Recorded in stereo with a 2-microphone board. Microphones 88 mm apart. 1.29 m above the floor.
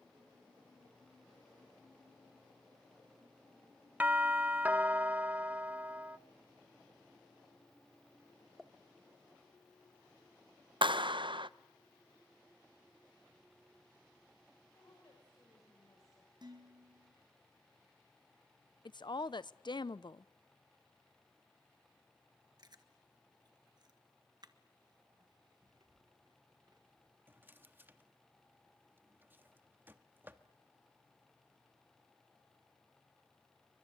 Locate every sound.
4.0 s a doorbell: 20° right (ahead or behind), 0.7 m
8.6 s a pop: 5° right (ahead or behind), 1.3 m
10.8 s a clap: 65° right (ahead or behind), 0.6 m
14.8 s a woman speaking: 40° left (ahead or behind), 7 m
16.4 s dishes clattering: 55° right (ahead or behind), 5.5 m
18.9 s a woman speaking: 55° left (ahead or behind), 0.7 m
22.6 s chewing: 50° right (ahead or behind), 1.5 m
27.3 s a drawer: 25° right (ahead or behind), 1.1 m